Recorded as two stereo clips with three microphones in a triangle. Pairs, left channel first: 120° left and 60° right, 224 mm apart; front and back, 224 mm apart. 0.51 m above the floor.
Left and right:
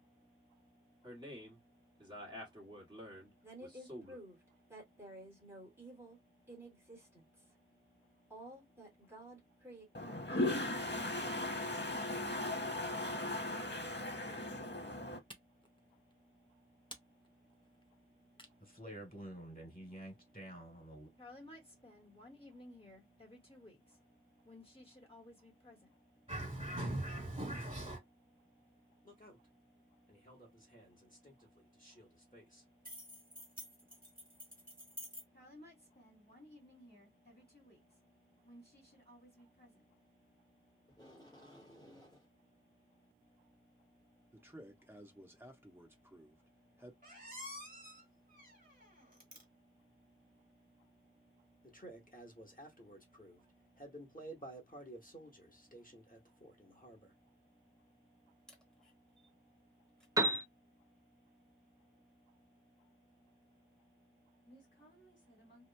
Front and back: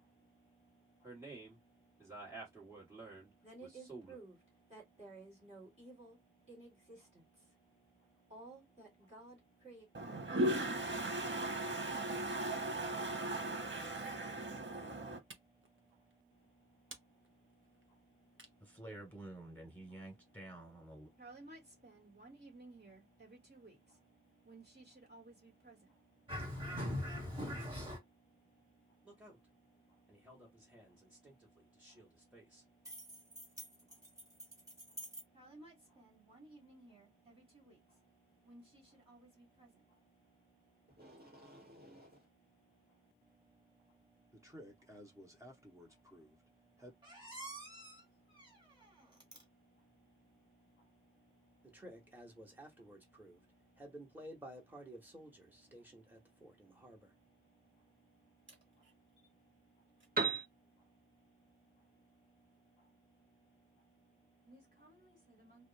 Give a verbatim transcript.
Her name, as I afterward learned, then was Solar. Then it is Solar. Proved that there is no evil in existence. All that God created. The flare bloomed, and he yanked down on the... Charlie might spend one evening here every two weeks, when she should always be present. Look out! And he held up his hands instinctively to shield his face. Charlie might spend one evening here every two weeks, when she should always be present. The trick, as was afterwards proved, had... The trick, as was afterwards proved, had been played by a party of soldiers stationed at the fort in the harbor. It is commonly said among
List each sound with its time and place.
1.0 s a man speaking: 115° right, 1.5 m
3.4 s a woman speaking: 135° right, 1.8 m
9.9 s a toilet flushing: 155° left, 0.6 m
15.3 s a camera shutter: 170° right, 0.6 m
18.6 s a man speaking: 80° left, 1.4 m
21.2 s a woman speaking: 175° left, 1.3 m
26.3 s a bird: 120° right, 1.9 m
29.0 s a man speaking: 95° left, 1.1 m
32.9 s keys jangling: 110° right, 1.3 m
35.3 s a woman speaking: 125° left, 1.6 m
40.9 s tape being pulled: 175° right, 1.3 m
44.3 s a man speaking: 125° right, 0.7 m
47.0 s a squeak: 110° right, 1.4 m
51.6 s a man speaking: 100° left, 0.9 m
58.5 s a camera shutter: 155° right, 1.2 m
60.2 s a piano: 135° right, 0.5 m
64.5 s a woman speaking: 155° left, 1.8 m